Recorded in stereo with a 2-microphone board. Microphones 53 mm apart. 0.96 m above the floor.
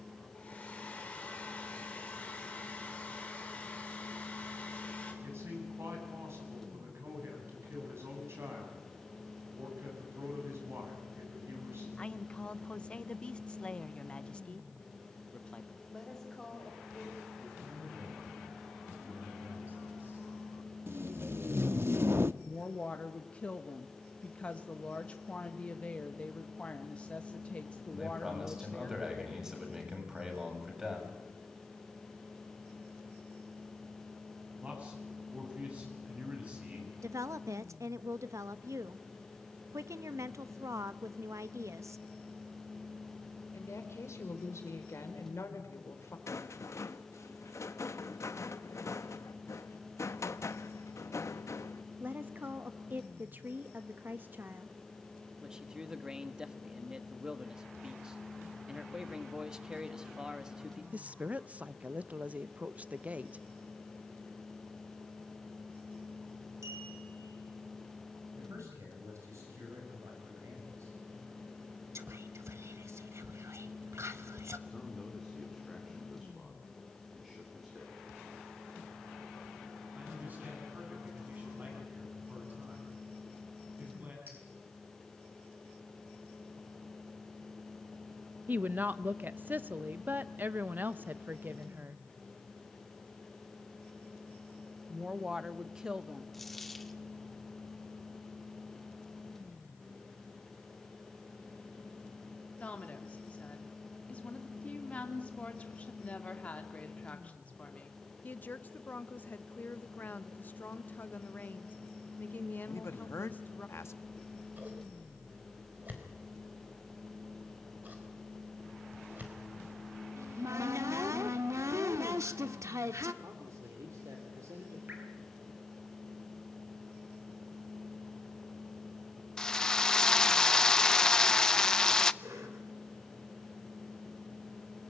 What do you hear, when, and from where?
0.3 s a hair dryer: 25° left (ahead or behind), 4 m
5.2 s a man speaking: 55° right (ahead or behind), 8 m
12.0 s a man speaking: 20° left (ahead or behind), 0.6 m
15.9 s a woman speaking: 5° left (ahead or behind), 6 m
17.4 s a man speaking: 40° right (ahead or behind), 5.5 m
20.9 s tape being pulled: 50° right (ahead or behind), 0.6 m
22.4 s a woman speaking: 25° left (ahead or behind), 1.2 m
27.9 s a man speaking: 10° right (ahead or behind), 7 m
34.6 s a man speaking: 30° right (ahead or behind), 8 m
37.0 s a woman speaking: 75° right (ahead or behind), 0.7 m
43.5 s a woman speaking: 65° left (ahead or behind), 4 m
46.3 s a rattle: 70° left (ahead or behind), 0.9 m
52.0 s a woman speaking: 40° right (ahead or behind), 1.1 m
55.4 s a man speaking: 10° right (ahead or behind), 1.5 m
60.9 s a woman speaking: 30° right (ahead or behind), 0.6 m
66.6 s a clink: 70° right (ahead or behind), 7 m
68.4 s a man speaking: 75° right (ahead or behind), 6 m
72.0 s whispering: 60° right (ahead or behind), 1.3 m
74.7 s a man speaking: 5° right (ahead or behind), 3.5 m
80.0 s a man speaking: 35° right (ahead or behind), 9 m
84.3 s a clink: 45° right (ahead or behind), 7.5 m
88.5 s a woman speaking: 40° right (ahead or behind), 0.6 m
94.9 s a woman speaking: 15° right (ahead or behind), 1.1 m
96.3 s a dropped coin: centre (ahead or behind), 1.2 m
102.6 s a woman speaking: 25° left (ahead or behind), 2.5 m
108.2 s a woman speaking: 35° left (ahead or behind), 1.0 m
112.7 s a man speaking: 60° left (ahead or behind), 1.3 m
114.0 s scissors: 35° right (ahead or behind), 4 m
120.2 s a cupboard door: 70° right (ahead or behind), 1.1 m
123.2 s a man speaking: 75° right (ahead or behind), 3 m
124.9 s dripping: 45° right (ahead or behind), 4 m
129.4 s a drill: 15° left (ahead or behind), 0.5 m
132.2 s a cough: 80° right, 4.5 m